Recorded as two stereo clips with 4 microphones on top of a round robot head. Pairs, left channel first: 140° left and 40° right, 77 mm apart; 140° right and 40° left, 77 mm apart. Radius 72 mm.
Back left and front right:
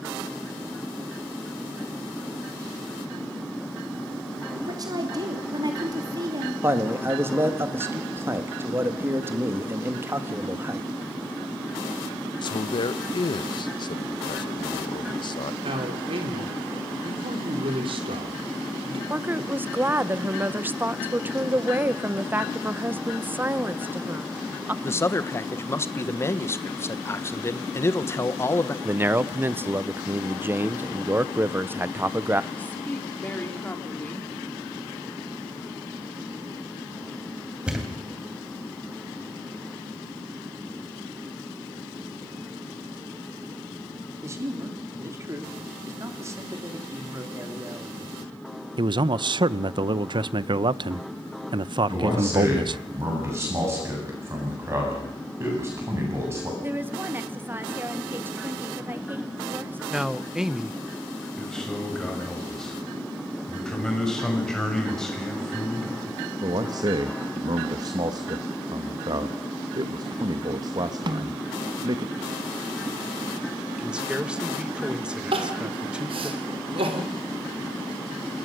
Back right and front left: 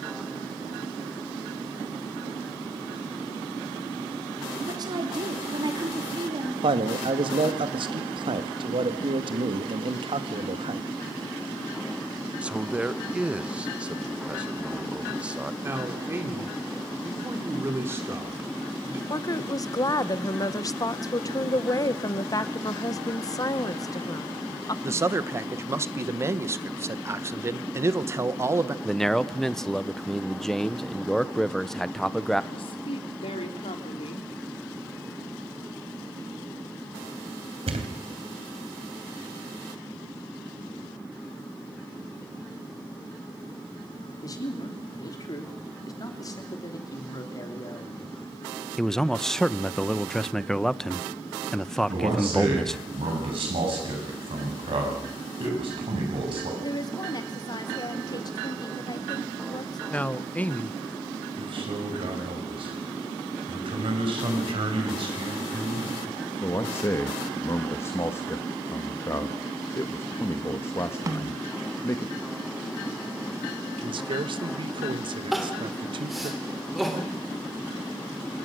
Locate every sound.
4.6 s a woman speaking: straight ahead, 3 m
6.6 s a man speaking: 20° left, 1.8 m
12.4 s a man speaking: 115° left, 0.8 m
15.6 s a man speaking: 25° right, 3 m
19.1 s a woman speaking: 105° right, 0.7 m
24.8 s a man speaking: 90° left, 1.2 m
28.9 s a man speaking: 60° right, 0.8 m
32.5 s a woman speaking: 150° right, 2.5 m
37.7 s a thud: 40° left, 3 m
44.2 s a man speaking: 95° right, 3 m
48.8 s a man speaking: 55° right, 0.6 m
51.9 s a man speaking: 20° left, 8 m
56.6 s a woman speaking: 105° right, 2 m
59.9 s a man speaking: 110° right, 0.8 m
61.4 s a man speaking: 55° left, 6.5 m
66.4 s a man speaking: 80° right, 1.1 m
71.1 s a snare drum: 10° right, 1.2 m
73.8 s a man speaking: 40° left, 1.3 m
75.3 s crying: 50° right, 2.5 m